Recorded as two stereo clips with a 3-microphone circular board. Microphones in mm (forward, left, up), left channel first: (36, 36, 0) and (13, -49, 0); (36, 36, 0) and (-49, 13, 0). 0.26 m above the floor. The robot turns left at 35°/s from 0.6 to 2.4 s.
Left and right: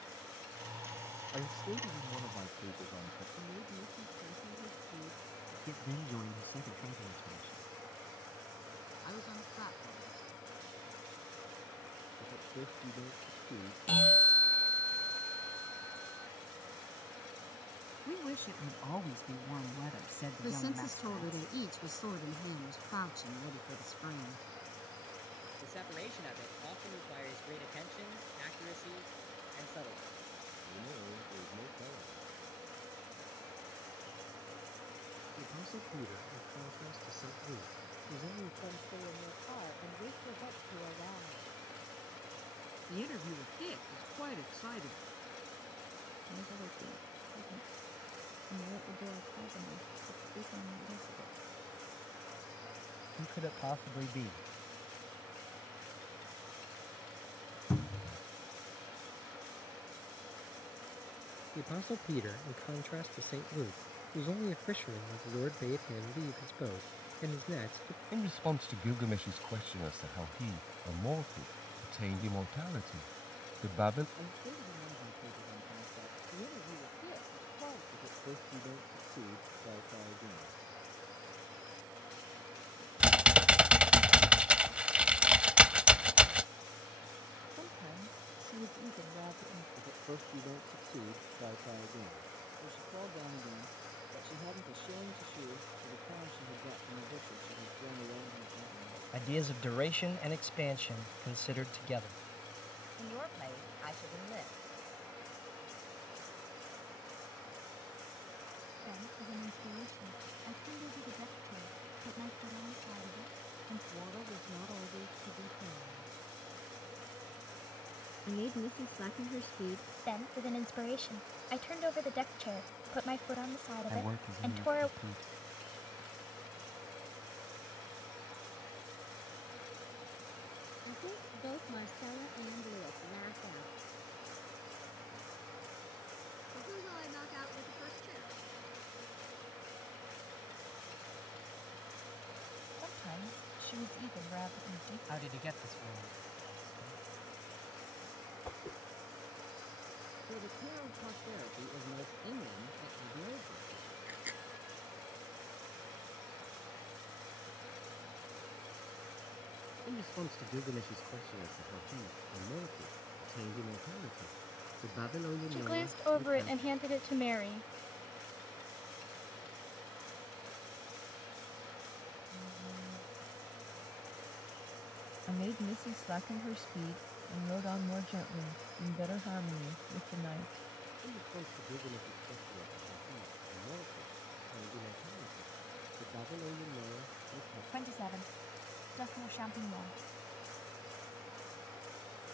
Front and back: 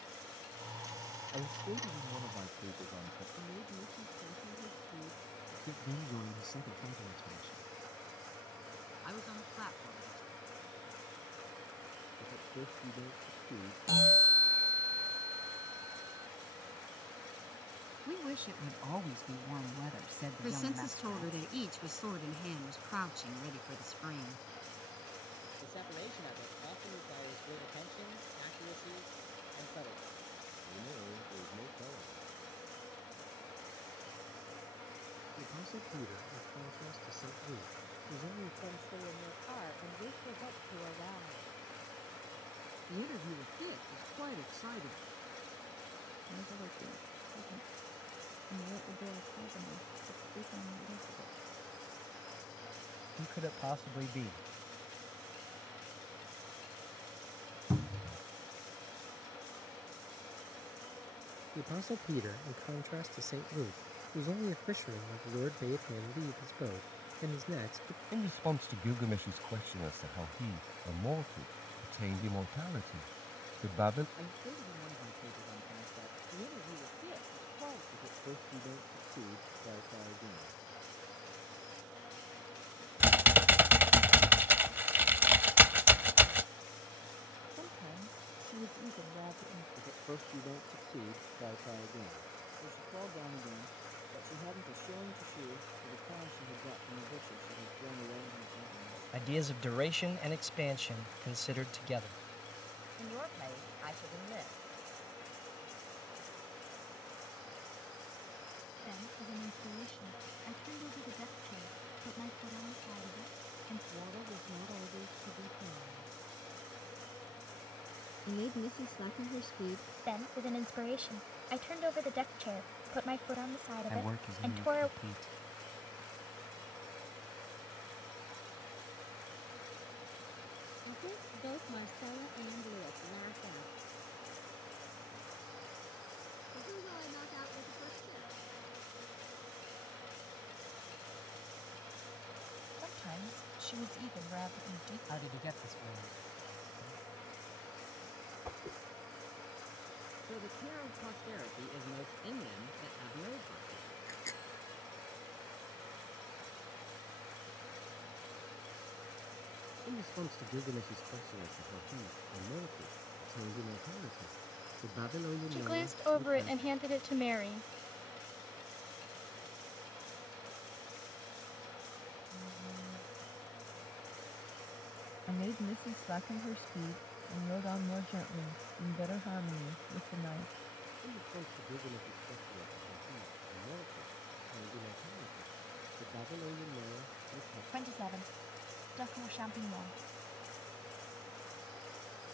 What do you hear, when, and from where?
1.3 s a man speaking: 175° left; by 3.3 s 135° left
3.4 s a woman speaking: 65° right
5.7 s a man speaking: 10° left
9.0 s a man speaking: 95° left
12.2 s a man speaking: 60° left
13.9 s a bell: 145° left
18.1 s a woman speaking: 130° left
20.4 s a woman speaking: 110° left
25.6 s a man speaking: 10° right
30.7 s a man speaking: 100° right
35.4 s a man speaking: 135° right
38.6 s a woman speaking: 65° left
42.9 s a woman speaking: 150° left
46.3 s a woman speaking: 55° right
53.2 s a man speaking: 120° left
57.7 s a cupboard door: 140° left
61.5 s a man speaking: 145° left
68.1 s a man speaking: 160° right
74.2 s a man speaking: 90° right
76.3 s a woman speaking: 125° left
77.9 s a man speaking: 145° right
83.0 s typing on a keyboard: 160° right
87.6 s a woman speaking: 140° right
89.8 s a man speaking: 80° right
92.6 s a man speaking: 105° right
99.1 s a man speaking: 105° left
103.0 s a woman speaking: 145° left
108.9 s a woman speaking: 65° right
113.9 s a woman speaking: 175° left
118.3 s a woman speaking: 5° left
120.1 s a woman speaking: 140° left
123.9 s a man speaking: 75° right
130.8 s a woman speaking: 40° left
136.5 s a woman speaking: 15° right
142.8 s a woman speaking: 125° left
145.1 s a man speaking: 5° right
148.4 s a whoosh: 145° left
150.2 s a man speaking: 75° right
154.1 s a bicycle bell: 35° right
159.9 s a man speaking: 150° left
165.5 s a woman speaking: 120° left
172.3 s a phone buzzing: 105° right
175.3 s a woman speaking: 30° right
181.0 s a man speaking: 145° right
187.7 s a woman speaking: 125° left